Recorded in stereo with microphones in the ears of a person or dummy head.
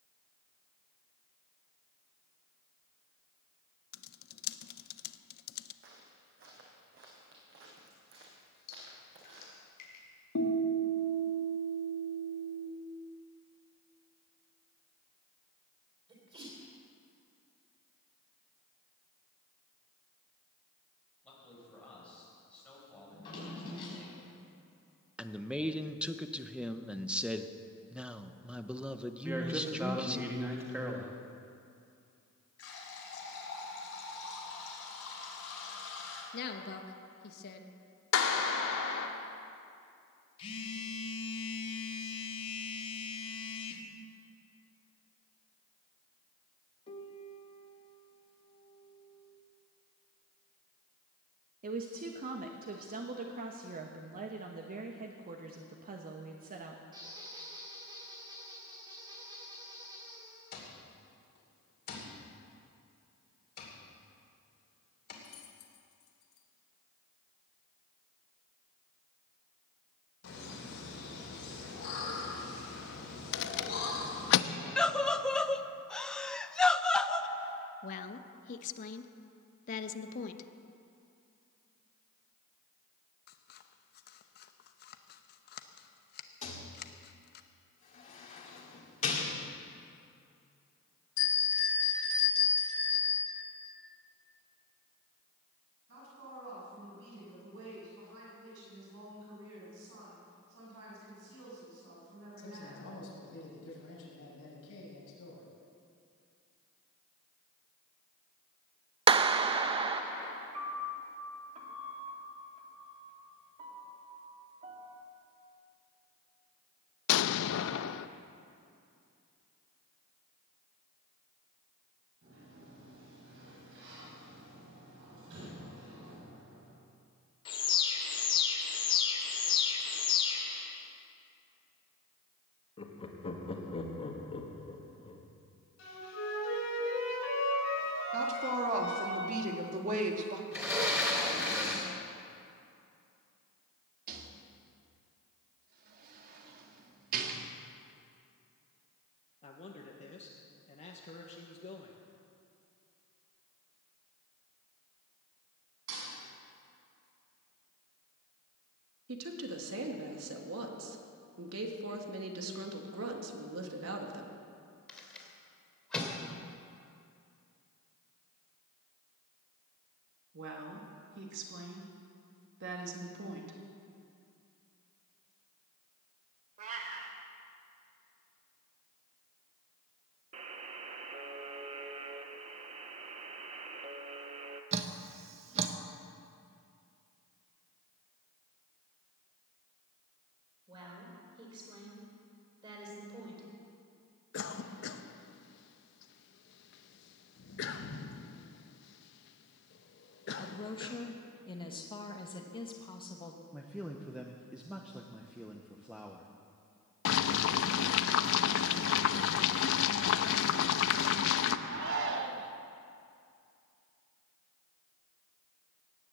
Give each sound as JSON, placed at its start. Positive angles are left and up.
{"t": 3.9, "sound": "typing on a keyboard", "side_deg": 55, "distance_m": 0.7}
{"t": 5.8, "sound": "footsteps", "side_deg": -65, "distance_m": 3.5}
{"t": 8.7, "sound": "dripping", "side_deg": 55, "distance_m": 5.0}
{"t": 10.3, "sound": "a guitar", "side_deg": 80, "distance_m": 2.0}
{"t": 16.1, "sound": "a sneeze", "side_deg": -30, "distance_m": 3.5}
{"t": 21.2, "sound": "a man speaking", "side_deg": 10, "distance_m": 5.5}
{"t": 23.1, "sound": "a drawer", "side_deg": 30, "distance_m": 5.5}
{"t": 25.2, "sound": "a man speaking", "side_deg": 0, "distance_m": 0.8}
{"t": 29.2, "sound": "a man speaking", "side_deg": -10, "distance_m": 1.3}
{"t": 32.6, "sound": "a running tap", "side_deg": 85, "distance_m": 5.5}
{"t": 36.3, "sound": "a woman speaking", "side_deg": 55, "distance_m": 1.3}
{"t": 38.1, "sound": "a clap", "side_deg": 80, "distance_m": 1.8}
{"t": 40.4, "sound": "a phone buzzing", "side_deg": 35, "distance_m": 1.5}
{"t": 46.9, "sound": "a piano", "side_deg": 30, "distance_m": 1.3}
{"t": 51.6, "sound": "a woman speaking", "side_deg": -50, "distance_m": 1.1}
{"t": 56.9, "sound": "a squeak", "side_deg": -25, "distance_m": 4.0}
{"t": 60.5, "sound": "an alarm clock", "side_deg": 50, "distance_m": 2.5}
{"t": 65.2, "sound": "keys jangling", "side_deg": 80, "distance_m": 2.5}
{"t": 70.2, "sound": "laughter", "side_deg": 85, "distance_m": 5.0}
{"t": 73.3, "sound": "a rattle", "side_deg": 65, "distance_m": 0.7}
{"t": 74.8, "sound": "a scream", "side_deg": 5, "distance_m": 0.6}
{"t": 77.8, "sound": "a woman speaking", "side_deg": 45, "distance_m": 1.0}
{"t": 83.3, "sound": "scissors", "side_deg": 55, "distance_m": 0.8}
{"t": 86.4, "sound": "a rattle", "side_deg": 40, "distance_m": 1.9}
{"t": 91.2, "sound": "a bell", "side_deg": 80, "distance_m": 5.5}
{"t": 95.9, "sound": "a woman speaking", "side_deg": -85, "distance_m": 7.5}
{"t": 102.4, "sound": "a man speaking", "side_deg": 85, "distance_m": 6.0}
{"t": 109.1, "sound": "a clap", "side_deg": -35, "distance_m": 0.6}
{"t": 110.5, "sound": "a piano", "side_deg": -35, "distance_m": 2.5}
{"t": 117.1, "sound": "an explosion", "side_deg": 70, "distance_m": 0.5}
{"t": 122.2, "sound": "a sliding door", "side_deg": -70, "distance_m": 7.0}
{"t": 127.5, "sound": "an alarm", "side_deg": 30, "distance_m": 2.5}
{"t": 132.8, "sound": "laughter", "side_deg": 30, "distance_m": 1.8}
{"t": 135.8, "sound": "a flute", "side_deg": 75, "distance_m": 7.0}
{"t": 138.1, "sound": "a woman speaking", "side_deg": -40, "distance_m": 2.0}
{"t": 140.5, "sound": "a sliding door", "side_deg": -15, "distance_m": 3.0}
{"t": 144.1, "sound": "a rattle", "side_deg": -50, "distance_m": 1.5}
{"t": 149.4, "sound": "a man speaking", "side_deg": 35, "distance_m": 1.3}
{"t": 155.9, "sound": "a thud", "side_deg": -70, "distance_m": 5.5}
{"t": 159.1, "sound": "a woman speaking", "side_deg": -70, "distance_m": 2.0}
{"t": 164.9, "sound": "a rattle", "side_deg": 5, "distance_m": 2.5}
{"t": 170.3, "sound": "a woman speaking", "side_deg": -65, "distance_m": 2.0}
{"t": 176.6, "sound": "a cat meowing", "side_deg": -50, "distance_m": 1.6}
{"t": 180.3, "sound": "a buzzer", "side_deg": -30, "distance_m": 0.9}
{"t": 184.7, "sound": "dripping", "side_deg": -35, "distance_m": 1.0}
{"t": 190.7, "sound": "a woman speaking", "side_deg": -25, "distance_m": 4.5}
{"t": 194.3, "sound": "a cough", "side_deg": 60, "distance_m": 1.1}
{"t": 200.4, "sound": "a woman speaking", "side_deg": 25, "distance_m": 1.0}
{"t": 203.5, "sound": "a man speaking", "side_deg": -5, "distance_m": 0.9}
{"t": 207.1, "sound": "boiling", "side_deg": 70, "distance_m": 0.7}
{"t": 211.7, "sound": "a shout", "side_deg": -70, "distance_m": 1.4}